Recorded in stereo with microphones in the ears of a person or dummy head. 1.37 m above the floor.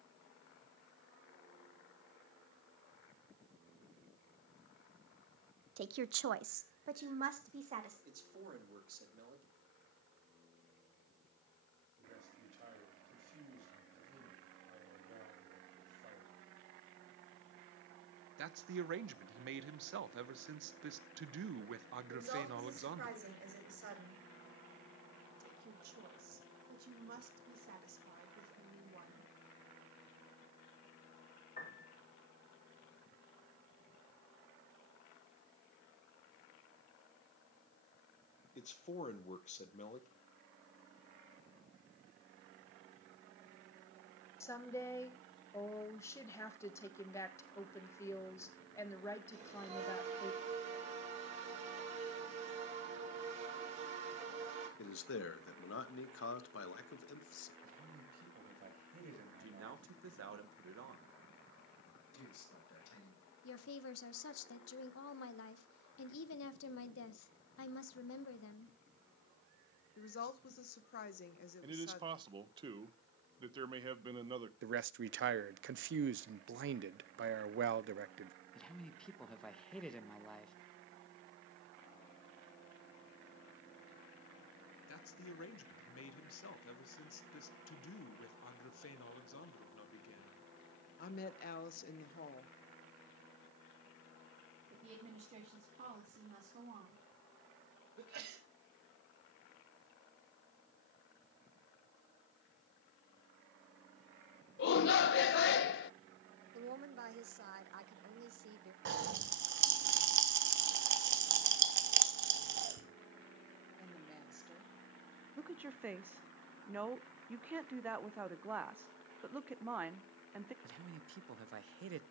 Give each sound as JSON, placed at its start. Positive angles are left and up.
{"t": 5.8, "sound": "a woman speaking", "side_deg": -30, "distance_m": 0.6}
{"t": 8.1, "sound": "a man speaking", "side_deg": -45, "distance_m": 3.0}
{"t": 12.0, "sound": "a man speaking", "side_deg": -40, "distance_m": 5.5}
{"t": 18.4, "sound": "a man speaking", "side_deg": -65, "distance_m": 0.7}
{"t": 22.1, "sound": "a woman speaking", "side_deg": -75, "distance_m": 4.5}
{"t": 25.4, "sound": "a woman speaking", "side_deg": -50, "distance_m": 2.0}
{"t": 31.6, "sound": "a piano", "side_deg": 40, "distance_m": 3.0}
{"t": 38.5, "sound": "a man speaking", "side_deg": 30, "distance_m": 1.2}
{"t": 44.4, "sound": "a woman speaking", "side_deg": 20, "distance_m": 1.5}
{"t": 49.3, "sound": "a bell", "side_deg": -35, "distance_m": 3.5}
{"t": 54.8, "sound": "a man speaking", "side_deg": 75, "distance_m": 1.3}
{"t": 57.6, "sound": "a man speaking", "side_deg": -45, "distance_m": 6.0}
{"t": 59.4, "sound": "a man speaking", "side_deg": -85, "distance_m": 1.2}
{"t": 61.9, "sound": "a man speaking", "side_deg": 90, "distance_m": 6.0}
{"t": 63.4, "sound": "a woman speaking", "side_deg": 75, "distance_m": 1.0}
{"t": 70.0, "sound": "a woman speaking", "side_deg": 55, "distance_m": 0.8}
{"t": 71.6, "sound": "a man speaking", "side_deg": -25, "distance_m": 0.8}
{"t": 74.6, "sound": "a man speaking", "side_deg": -65, "distance_m": 0.5}
{"t": 78.5, "sound": "a man speaking", "side_deg": 5, "distance_m": 1.1}
{"t": 84.9, "sound": "a man speaking", "side_deg": 65, "distance_m": 1.2}
{"t": 91.0, "sound": "a woman speaking", "side_deg": 50, "distance_m": 0.6}
{"t": 94.7, "sound": "a woman speaking", "side_deg": -60, "distance_m": 2.5}
{"t": 98.0, "sound": "a sneeze", "side_deg": -55, "distance_m": 2.0}
{"t": 104.6, "sound": "a shout", "side_deg": 60, "distance_m": 0.5}
{"t": 106.5, "sound": "a woman speaking", "side_deg": -50, "distance_m": 0.9}
{"t": 108.8, "sound": "a pop", "side_deg": -65, "distance_m": 1.3}
{"t": 113.8, "sound": "a woman speaking", "side_deg": 0, "distance_m": 2.5}
{"t": 115.4, "sound": "a woman speaking", "side_deg": -15, "distance_m": 0.6}
{"t": 120.6, "sound": "a man speaking", "side_deg": -65, "distance_m": 0.6}